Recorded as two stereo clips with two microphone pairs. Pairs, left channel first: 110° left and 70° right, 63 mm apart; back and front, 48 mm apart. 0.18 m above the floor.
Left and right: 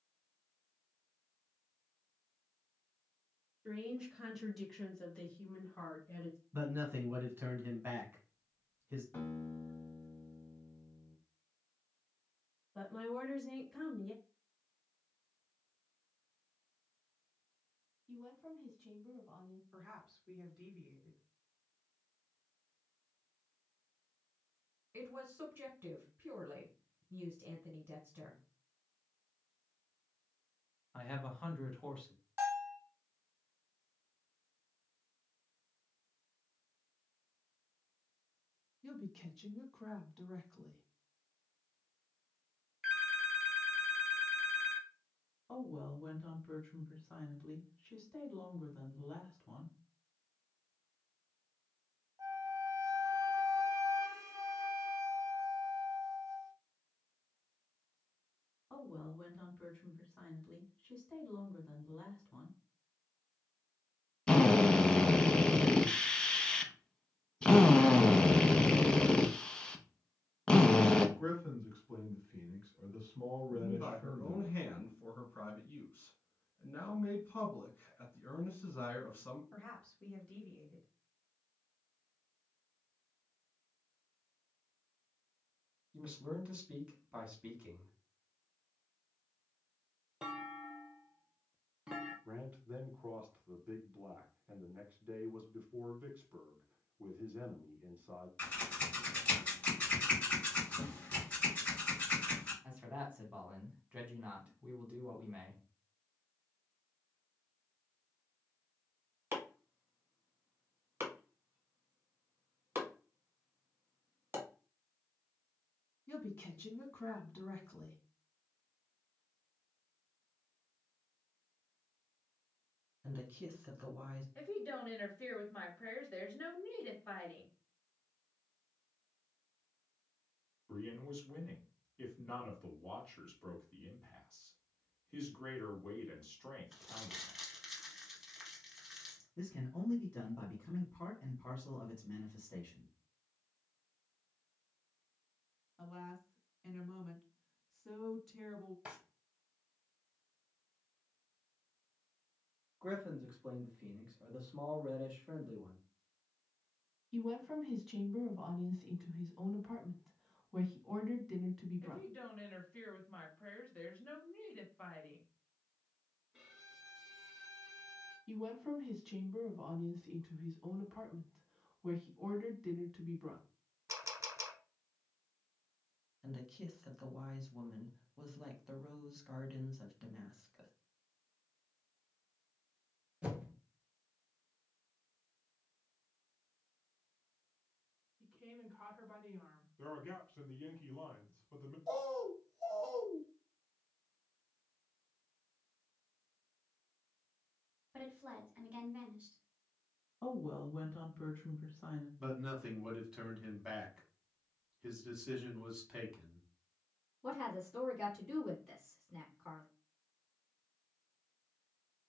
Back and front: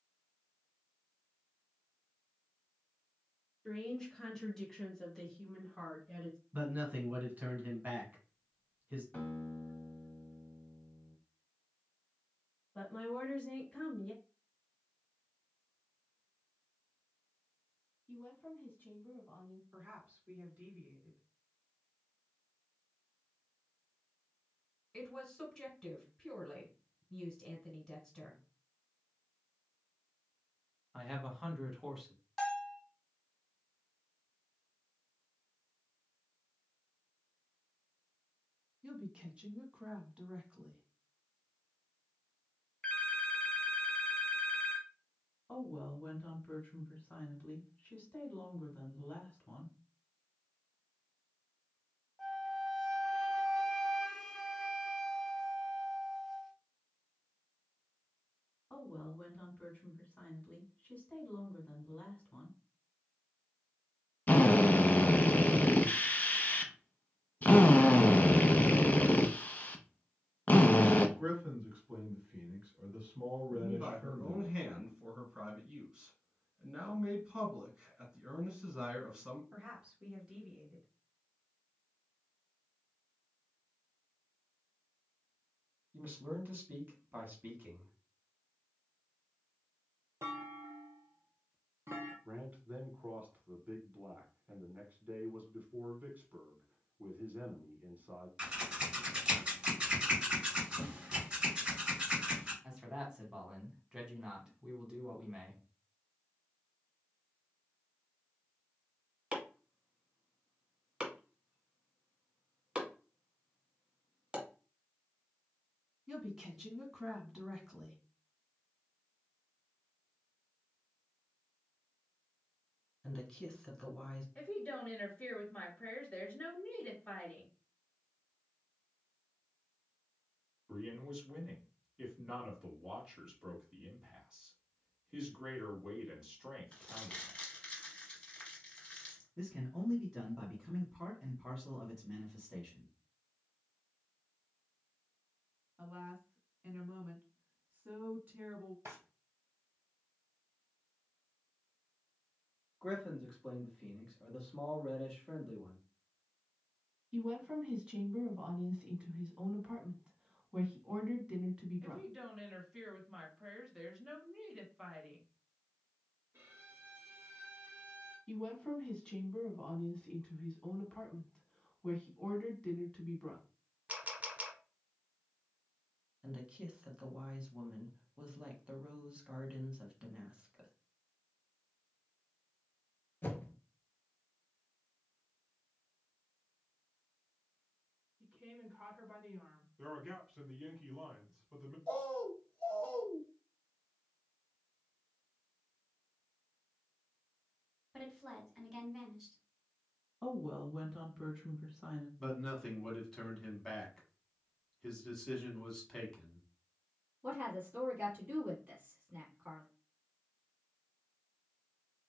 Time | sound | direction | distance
3.6 | a woman speaking | 115° right | 1.2 m
6.5 | a man speaking | 35° right | 1.3 m
9.1 | a guitar | 140° left | 1.5 m
12.8 | a woman speaking | 160° right | 1.5 m
18.1 | a woman speaking | 170° right | 1.7 m
19.7 | a woman speaking | 20° left | 1.9 m
24.9 | a woman speaking | 105° right | 1.5 m
30.9 | a man speaking | 80° left | 1.0 m
32.4 | a bell | 110° right | 1.6 m
38.8 | a woman speaking | 35° left | 1.1 m
42.8 | a phone ringing | 155° right | 1.1 m
45.5 | a woman speaking | 170° left | 1.7 m
52.2 | a flute | 100° right | 0.6 m
58.7 | a woman speaking | 175° left | 1.9 m
64.3 | a drill | 175° left | 0.6 m
71.2 | a man speaking | 45° left | 2 m
73.5 | a man speaking | 60° left | 2 m
79.5 | a woman speaking | 55° left | 1.7 m
85.9 | a man speaking | 5° right | 1.9 m
90.2 | a clunk | 10° left | 0.8 m
92.2 | a man speaking | 20° right | 1.2 m
98.4 | scissors | 55° left | 1.6 m
102.6 | a man speaking | 50° right | 1.1 m
109.3 | chopping | 60° right | 1.2 m
116.1 | a woman speaking | 75° left | 2 m
123.0 | a woman speaking | 115° right | 1.5 m
124.3 | a woman speaking | 150° left | 1.3 m
130.7 | a man speaking | 50° left | 1.6 m
136.7 | crumpling | 150° right | 1.1 m
139.4 | a man speaking | 70° left | 1.2 m
145.8 | a woman speaking | 25° left | 1.2 m
148.8 | a drawer | 5° left | 1.6 m
152.8 | a man speaking | 110° right | 1.1 m
157.1 | a woman speaking | 20° left | 1.1 m
161.8 | a woman speaking | 75° left | 1.1 m
166.3 | a violin | 15° left | 1.4 m
168.3 | a woman speaking | 145° right | 1.1 m
173.9 | a camera shutter | 55° right | 0.7 m
176.2 | a woman speaking | 5° left | 1.0 m
183.2 | a whoosh | 140° right | 0.8 m
188.2 | a woman speaking | straight ahead | 1.7 m
189.8 | a man speaking | 80° left | 1.6 m
191.9 | a bird | 170° right | 1.4 m
197.9 | a woman speaking | 85° right | 1.4 m
200.2 | a woman speaking | 75° left | 1.8 m
202.2 | a man speaking | 130° right | 1.2 m
207.2 | a woman speaking | 30° left | 1.7 m